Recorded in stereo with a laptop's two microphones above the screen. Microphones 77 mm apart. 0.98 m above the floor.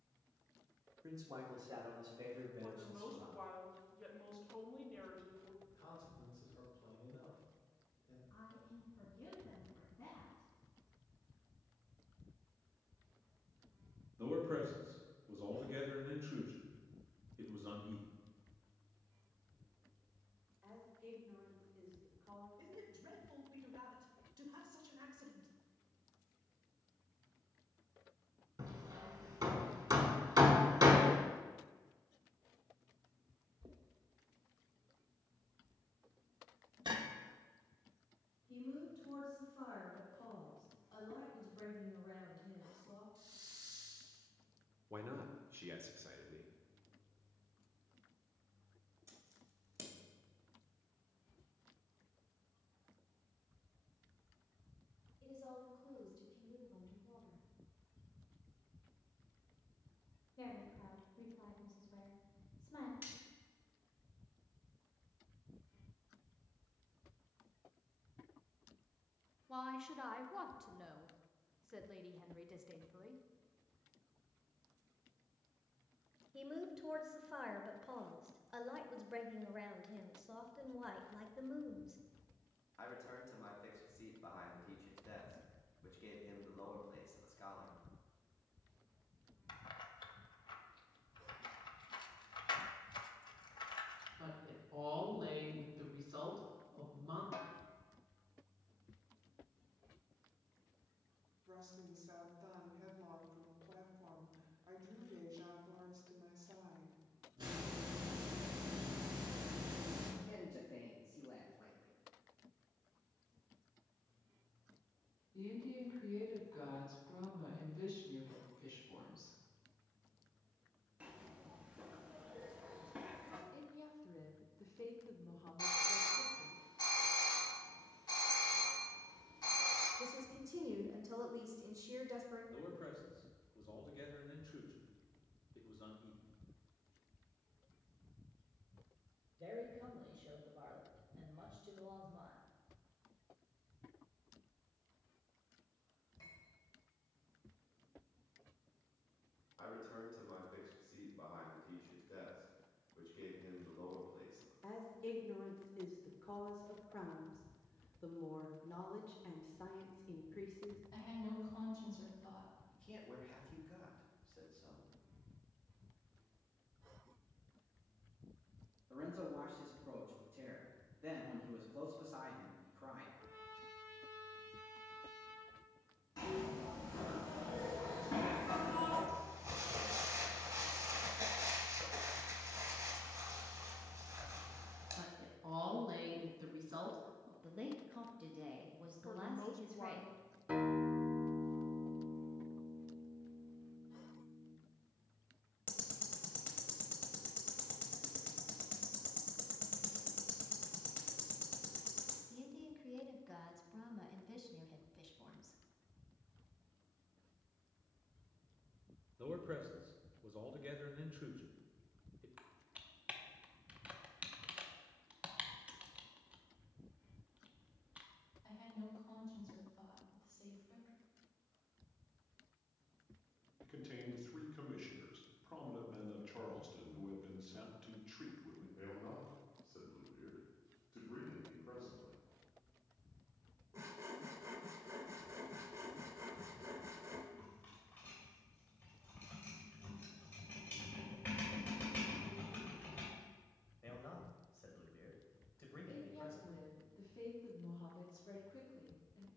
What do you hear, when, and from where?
1.0 s a man speaking: 50° right (ahead or behind), 1.2 m; by 3.4 s 75° right (ahead or behind), 2.5 m
2.6 s a woman speaking: 10° left (ahead or behind), 2 m
5.6 s a man speaking: 70° left (ahead or behind), 3 m
8.3 s a woman speaking: 50° left (ahead or behind), 1.7 m
14.2 s a man speaking: 35° right (ahead or behind), 1.5 m
20.6 s a woman speaking: 15° right (ahead or behind), 3.5 m
22.6 s a man speaking: 75° right (ahead or behind), 1.0 m
28.6 s hammering: 55° right (ahead or behind), 1.0 m
33.6 s knocking: 80° right, 0.7 m
38.5 s a woman speaking: 75° left (ahead or behind), 3.5 m
43.1 s a hiss: 60° right (ahead or behind), 0.8 m
44.9 s a man speaking: 30° right (ahead or behind), 0.7 m
49.1 s scissors: 40° right (ahead or behind), 1.2 m
55.2 s a woman speaking: 70° left (ahead or behind), 2.0 m
60.4 s a woman speaking: 65° left (ahead or behind), 1.7 m
63.0 s cutlery clinking: 30° right (ahead or behind), 0.9 m
69.5 s a woman speaking: 5° right (ahead or behind), 0.5 m
76.3 s a woman speaking: 5° right (ahead or behind), 0.5 m
82.8 s a man speaking: 40° left (ahead or behind), 1.9 m
89.5 s keys jangling: 80° left, 0.5 m
94.2 s a woman speaking: 80° right, 2.5 m
97.3 s a snare drum: 40° left (ahead or behind), 0.8 m
101.5 s a woman speaking: 60° right (ahead or behind), 1.7 m
107.4 s a hiss: 75° right (ahead or behind), 2.5 m
110.2 s a man speaking: 50° left (ahead or behind), 1.5 m
115.3 s a woman speaking: 75° left (ahead or behind), 3.5 m
121.0 s a zipper: 15° right (ahead or behind), 1.1 m
123.5 s a woman speaking: 45° left (ahead or behind), 0.8 m
125.6 s a doorbell: 60° left (ahead or behind), 1.2 m
130.0 s a woman speaking: 45° right (ahead or behind), 0.8 m
132.5 s a man speaking: 70° left (ahead or behind), 1.6 m
139.4 s a man speaking: 80° right, 3 m
146.2 s cutlery clinking: 60° left (ahead or behind), 2.5 m
149.6 s a man speaking: 80° left, 3.5 m
154.6 s a woman speaking: 35° left (ahead or behind), 0.8 m
160.9 s a woman speaking: 65° left (ahead or behind), 3.5 m
162.7 s a man speaking: 15° left (ahead or behind), 2.5 m
168.9 s a man speaking: 30° right (ahead or behind), 1.8 m
173.2 s a trumpet: 35° right (ahead or behind), 3.5 m
176.2 s a zipper: 60° left (ahead or behind), 3.5 m
179.1 s crumpling: 45° right (ahead or behind), 1.0 m
185.0 s a woman speaking: 70° right (ahead or behind), 1.6 m
187.4 s a woman speaking: 15° right (ahead or behind), 0.9 m
189.1 s a woman speaking: 50° left (ahead or behind), 0.7 m
190.5 s a guitar: 20° right (ahead or behind), 0.5 m
195.7 s ticking: 25° left (ahead or behind), 0.9 m
202.3 s a woman speaking: 5° left (ahead or behind), 0.7 m
209.2 s a man speaking: 20° right (ahead or behind), 0.6 m
212.4 s typing on a keyboard: 15° right (ahead or behind), 0.7 m
218.4 s a woman speaking: 60° left (ahead or behind), 3 m
223.6 s a man speaking: 5° right (ahead or behind), 2 m
228.8 s a man speaking: 60° left (ahead or behind), 1.7 m
233.7 s sawing: 40° right (ahead or behind), 0.6 m
237.4 s a rattle: 25° left (ahead or behind), 3 m
243.8 s a man speaking: 40° left (ahead or behind), 1.2 m
245.9 s a woman speaking: 65° left (ahead or behind), 2.5 m